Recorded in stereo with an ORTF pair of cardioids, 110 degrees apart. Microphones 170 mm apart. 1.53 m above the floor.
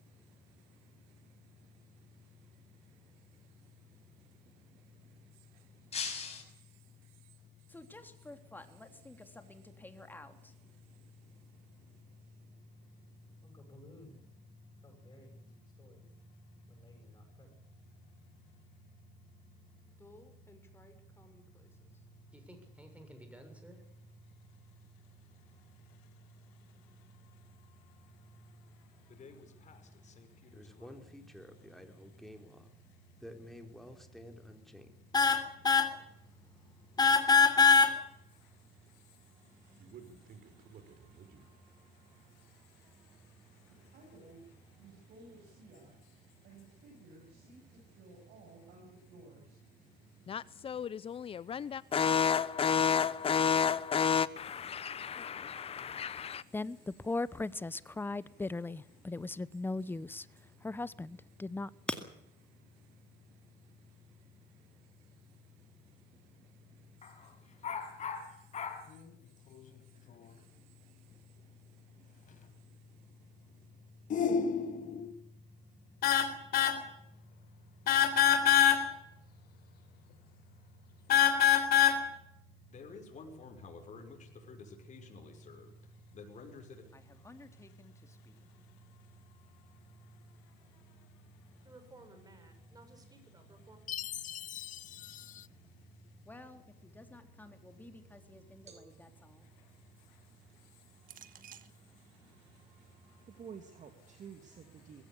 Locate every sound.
5.9 s breaking glass: 40° left, 6 m
7.7 s a woman speaking: 10° left, 3 m
13.4 s a man speaking: 20° left, 9.5 m
20.0 s a woman speaking: 15° left, 6 m
22.3 s a man speaking: 10° right, 7 m
29.1 s a man speaking: 45° left, 5 m
30.5 s a man speaking: straight ahead, 3.5 m
35.1 s a car horn: 25° left, 3 m
39.8 s a man speaking: 60° right, 5 m
43.7 s a woman speaking: 70° right, 9.5 m
50.3 s a woman speaking: 35° left, 0.5 m
51.9 s an alarm: 35° left, 0.8 m
54.4 s a bird: 35° left, 0.8 m
56.5 s a woman speaking: 10° left, 0.9 m
61.9 s breaking glass: 5° left, 2 m
67.0 s a dog barking: 45° left, 4 m
68.9 s a drawer: 55° left, 3.5 m
74.1 s a shout: 50° left, 2 m
76.0 s a car horn: 70° left, 3.5 m
82.7 s a man speaking: 45° left, 6 m
86.9 s a man speaking: 15° left, 2.5 m
91.7 s a woman speaking: 20° right, 7 m
93.9 s a chime: 50° left, 0.5 m
96.2 s a woman speaking: 10° left, 3.5 m
98.7 s a cowbell: 40° right, 4.5 m
101.1 s a clink: 55° right, 1.4 m
103.3 s a woman speaking: 45° right, 2.5 m